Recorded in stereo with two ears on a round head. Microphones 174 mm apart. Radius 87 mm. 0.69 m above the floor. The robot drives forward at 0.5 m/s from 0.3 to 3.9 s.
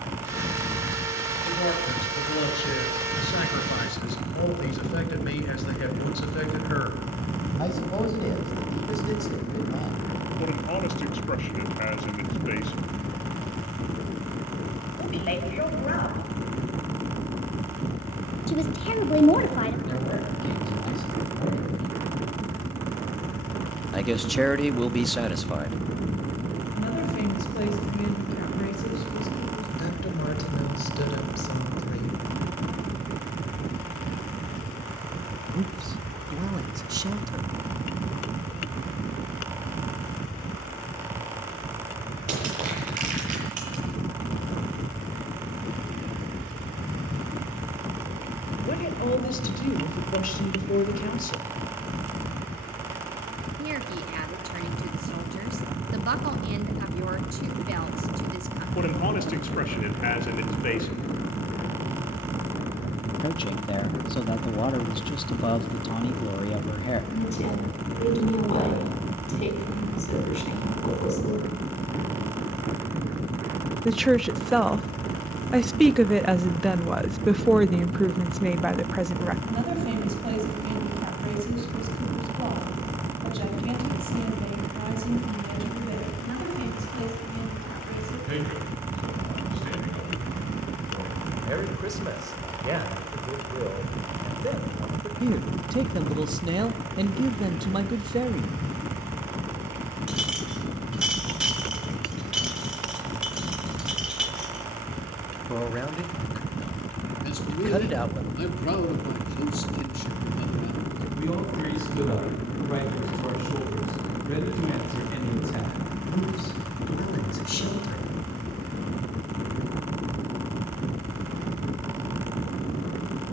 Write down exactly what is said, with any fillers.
The darkness, the bloodshed, the sacrifices, all these affected me as they had once affected her. I suppose it is. The deepest instinct in man. What an honest expression it has in its face. Would it make you proud? She was terribly mortified of my work. I guess Charity will be satisfied. Another famous place of handicap races was Doctor Martineau stood up solemnly. Roofs, dwellings, shelter. What had all this to do with the question before the council? Here, he added, turning to the soldiers, the buckle end of your two belts to this company. What an honest expression it has in its face. Crouching there, so that the water was just above the tawny glory of her hair. Etienne, lead me away. Take them, said Virginie hopelessly. The church itself, I speak of it as it then was, before the improvements made by the present rector. Another famous place of handicap races was Cooper's Bluff, a gigantic sandbank rising from the edge of the bay. Another famous place of handicap races. Patron, someone standing over you. Merry Christmas, again with the goodwill, and then one for here. Take them, little snail, and give them to my good fairy. For a rounded As for me, cut it out with I'm proud of my close kinship with other animals. We all three stood up, rifles to our shoulders, ready to answer any attack. Roofs, dwellings, shelter.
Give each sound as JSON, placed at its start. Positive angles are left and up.
{"t": 1.4, "sound": "a man speaking", "side_deg": 55, "distance_m": 4.0}
{"t": 7.6, "sound": "a man speaking", "side_deg": 20, "distance_m": 4.0}
{"t": 10.4, "sound": "a man speaking", "side_deg": 40, "distance_m": 1.4}
{"t": 15.0, "sound": "a woman speaking", "side_deg": 50, "distance_m": 4.5}
{"t": 18.5, "sound": "a woman speaking", "side_deg": 35, "distance_m": 1.9}
{"t": 19.9, "sound": "a man speaking", "side_deg": 25, "distance_m": 6.5}
{"t": 23.9, "sound": "a man speaking", "side_deg": 0, "distance_m": 0.8}
{"t": 26.7, "sound": "a woman speaking", "side_deg": 60, "distance_m": 4.0}
{"t": 29.8, "sound": "a woman speaking", "side_deg": 60, "distance_m": 3.0}
{"t": 35.5, "sound": "a man speaking", "side_deg": -20, "distance_m": 0.9}
{"t": 42.3, "sound": "crushing", "side_deg": -45, "distance_m": 9.0}
{"t": 48.6, "sound": "a woman speaking", "side_deg": 45, "distance_m": 2.5}
{"t": 53.6, "sound": "a woman speaking", "side_deg": -55, "distance_m": 1.5}
{"t": 58.8, "sound": "a man speaking", "side_deg": 45, "distance_m": 2.0}
{"t": 63.2, "sound": "a man speaking", "side_deg": 25, "distance_m": 1.1}
{"t": 67.1, "sound": "a woman speaking", "side_deg": 35, "distance_m": 5.0}
{"t": 73.8, "sound": "a woman speaking", "side_deg": 0, "distance_m": 0.5}
{"t": 79.5, "sound": "a woman speaking", "side_deg": -30, "distance_m": 4.0}
{"t": 86.2, "sound": "a woman speaking", "side_deg": -80, "distance_m": 8.0}
{"t": 88.3, "sound": "a man speaking", "side_deg": -65, "distance_m": 9.5}
{"t": 91.4, "sound": "a man speaking", "side_deg": -20, "distance_m": 3.0}
{"t": 95.2, "sound": "a man speaking", "side_deg": -25, "distance_m": 1.1}
{"t": 100.1, "sound": "a clink", "side_deg": -5, "distance_m": 3.5}
{"t": 105.5, "sound": "a man speaking", "side_deg": 5, "distance_m": 1.0}
{"t": 107.2, "sound": "a man speaking", "side_deg": 55, "distance_m": 1.8}
{"t": 111.2, "sound": "a man speaking", "side_deg": 15, "distance_m": 4.5}
{"t": 116.1, "sound": "a man speaking", "side_deg": 55, "distance_m": 5.5}